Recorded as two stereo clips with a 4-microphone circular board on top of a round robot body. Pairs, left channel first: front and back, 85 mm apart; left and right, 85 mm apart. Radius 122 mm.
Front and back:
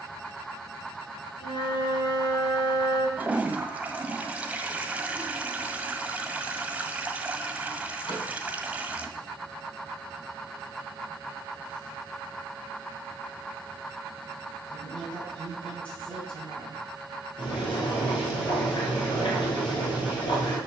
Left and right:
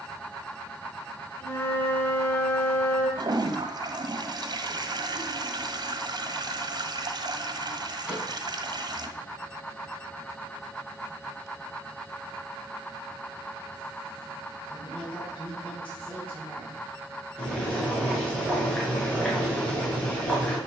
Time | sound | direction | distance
1.4 | a flute | 25° left | 3 m
3.2 | a toilet flushing | 110° right | 1.7 m
8.1 | a cupboard door | 15° right | 5 m
14.6 | a woman speaking | 15° left | 8 m
17.4 | boiling | 10° left | 5.5 m